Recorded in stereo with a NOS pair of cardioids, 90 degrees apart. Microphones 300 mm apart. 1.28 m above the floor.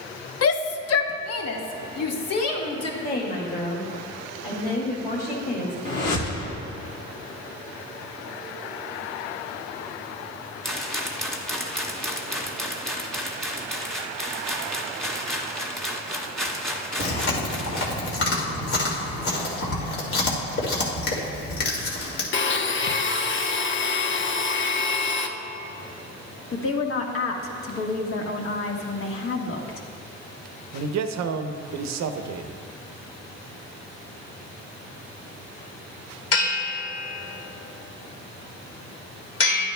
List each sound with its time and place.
0.4 s a shout: 55° left, 0.8 m; by 2.9 s 60° left, 2 m
3.0 s a woman speaking: 35° left, 2.5 m
5.8 s a whoosh: 70° left, 1.9 m
10.6 s a rattle: straight ahead, 1.7 m
17.0 s chewing: 50° left, 2 m
22.3 s a blender: 40° left, 0.8 m
26.5 s a woman speaking: 50° left, 1.5 m
30.7 s a man speaking: 65° right, 0.8 m
36.3 s a bell: 55° left, 3 m